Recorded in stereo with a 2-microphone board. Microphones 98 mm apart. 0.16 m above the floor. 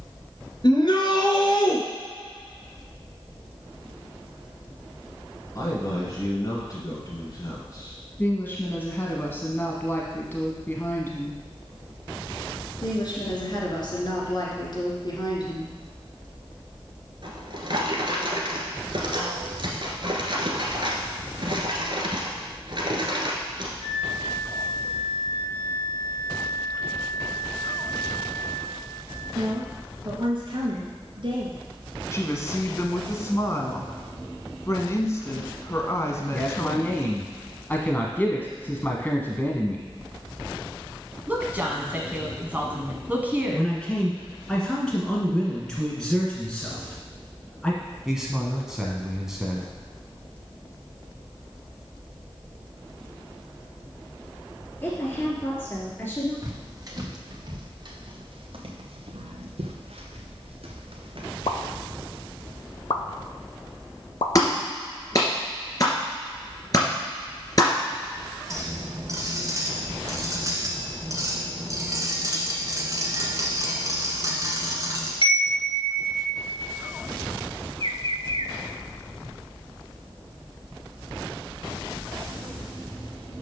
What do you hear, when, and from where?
0.6 s a shout: 50° left (ahead or behind), 1.8 m
5.5 s a man speaking: 35° left (ahead or behind), 2 m
8.2 s a woman speaking: 20° left (ahead or behind), 1.0 m
12.8 s a woman speaking: 45° left (ahead or behind), 2 m
17.2 s a drawer: 55° right (ahead or behind), 1.5 m
23.8 s a flute: 25° right (ahead or behind), 3.5 m
29.4 s a woman speaking: 55° right (ahead or behind), 2.5 m
32.1 s a woman speaking: 30° left (ahead or behind), 1.2 m
36.3 s a man speaking: 20° left (ahead or behind), 1.0 m
41.3 s a woman speaking: 15° right (ahead or behind), 1.6 m
43.5 s a man speaking: 10° left (ahead or behind), 1.6 m
48.0 s a man speaking: 5° right (ahead or behind), 1.4 m
54.8 s a woman speaking: 20° left (ahead or behind), 2.5 m
56.4 s footsteps: 30° right (ahead or behind), 2.5 m; by 61.3 s 65° right (ahead or behind), 2.5 m
61.5 s a pop: 60° left (ahead or behind), 0.6 m
64.3 s a clap: 40° left (ahead or behind), 2.5 m
68.5 s a clink: 35° right (ahead or behind), 1.5 m
75.2 s a chime: 60° left (ahead or behind), 3 m
77.8 s a bird: 65° right (ahead or behind), 0.7 m